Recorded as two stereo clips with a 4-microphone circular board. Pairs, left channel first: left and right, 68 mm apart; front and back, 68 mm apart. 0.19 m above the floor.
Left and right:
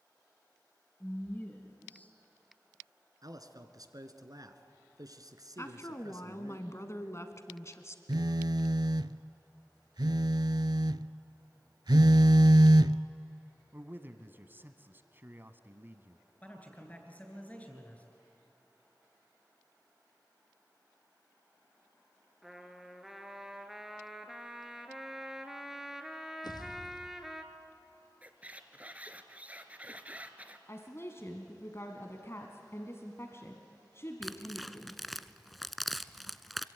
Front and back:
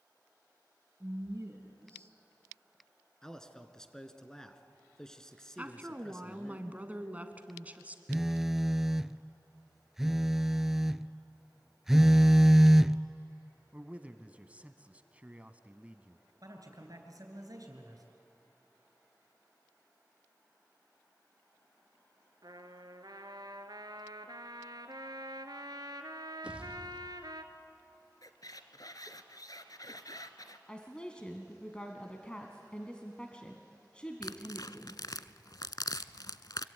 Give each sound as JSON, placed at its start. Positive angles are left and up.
{"t": 1.0, "sound": "a woman speaking", "azimuth_deg": 150, "distance_m": 2.0}
{"t": 3.2, "sound": "a man speaking", "azimuth_deg": -80, "distance_m": 1.9}
{"t": 5.6, "sound": "a woman speaking", "azimuth_deg": 120, "distance_m": 1.8}
{"t": 8.1, "sound": "a phone buzzing", "azimuth_deg": -95, "distance_m": 0.5}
{"t": 13.7, "sound": "a man speaking", "azimuth_deg": -125, "distance_m": 1.2}
{"t": 16.4, "sound": "a man speaking", "azimuth_deg": 160, "distance_m": 3.5}
{"t": 22.4, "sound": "a trumpet", "azimuth_deg": -175, "distance_m": 1.5}
{"t": 26.4, "sound": "a pop", "azimuth_deg": 105, "distance_m": 2.5}
{"t": 28.2, "sound": "a squeak", "azimuth_deg": -20, "distance_m": 1.3}
{"t": 30.7, "sound": "a woman speaking", "azimuth_deg": 70, "distance_m": 1.6}
{"t": 34.2, "sound": "tearing paper", "azimuth_deg": 0, "distance_m": 0.6}